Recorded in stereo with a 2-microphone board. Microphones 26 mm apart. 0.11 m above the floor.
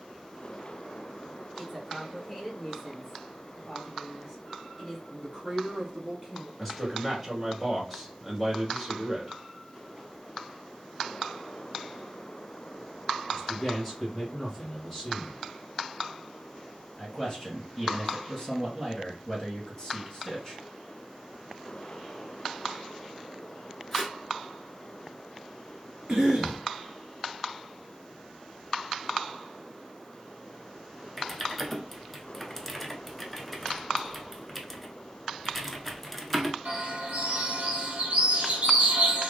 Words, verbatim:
It's a complicated nuisance. It is in the crater of the volcano. I struck a match on my box and lighted a cigarette. Mister Gantz could make nothing of the scene. I question, even if it was somewhat lighter, whether you could see Stitch.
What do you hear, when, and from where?
1.6 s a woman speaking: 5° left (ahead or behind), 1.8 m
5.1 s a woman speaking: 35° right (ahead or behind), 1.5 m
6.6 s a man speaking: 5° left (ahead or behind), 1.5 m
13.3 s a man speaking: 20° left (ahead or behind), 1.8 m
17.0 s a man speaking: 30° left (ahead or behind), 1.8 m
23.9 s tape being pulled: 10° left (ahead or behind), 0.7 m
26.1 s a cough: 25° right (ahead or behind), 1.7 m
31.2 s typing on a keyboard: 5° left (ahead or behind), 0.5 m
36.6 s a bird: 65° right (ahead or behind), 1.0 m